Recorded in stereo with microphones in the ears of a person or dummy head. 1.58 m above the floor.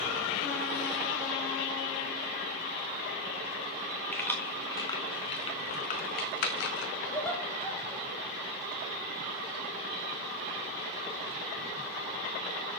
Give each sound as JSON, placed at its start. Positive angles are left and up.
{"t": 4.1, "sound": "keys jangling", "side_deg": 5, "distance_m": 1.6}
{"t": 7.1, "sound": "laughter", "side_deg": 10, "distance_m": 2.5}